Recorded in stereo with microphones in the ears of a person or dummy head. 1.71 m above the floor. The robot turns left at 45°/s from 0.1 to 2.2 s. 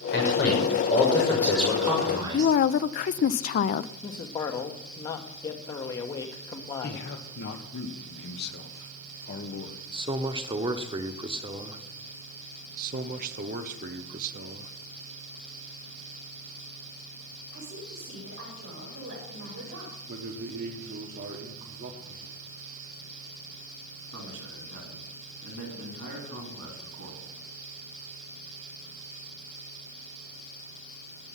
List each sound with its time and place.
0.1 s a man speaking: 65° left, 6 m; by 2.5 s 25° right, 6 m
2.3 s a woman speaking: 40° left (ahead or behind), 0.6 m
4.0 s a man speaking: 25° left (ahead or behind), 0.9 m
6.8 s a man speaking: 60° left (ahead or behind), 1.7 m
9.9 s a man speaking: 25° right (ahead or behind), 1.0 m
12.8 s a man speaking: 50° right (ahead or behind), 0.9 m
17.5 s a woman speaking: 80° right, 8 m
20.1 s a man speaking: 50° right (ahead or behind), 1.2 m
24.1 s a man speaking: 75° right (ahead or behind), 3.5 m